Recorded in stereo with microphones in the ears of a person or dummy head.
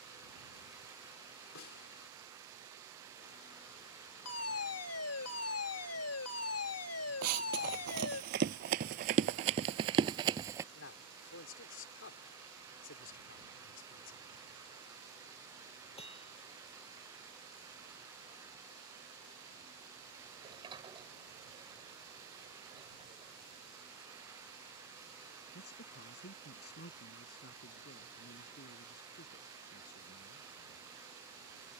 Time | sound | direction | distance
1.6 | a snare drum | 80° left | ?
4.2 | a fire alarm | 75° left (ahead or behind) | ?
7.2 | running footsteps | 45° right (ahead or behind) | ?
10.8 | a man speaking | 65° left (ahead or behind) | ?
16.0 | a bell | 30° left (ahead or behind) | ?
20.4 | a sliding door | 25° right (ahead or behind) | ?
25.5 | a man speaking | 55° left (ahead or behind) | ?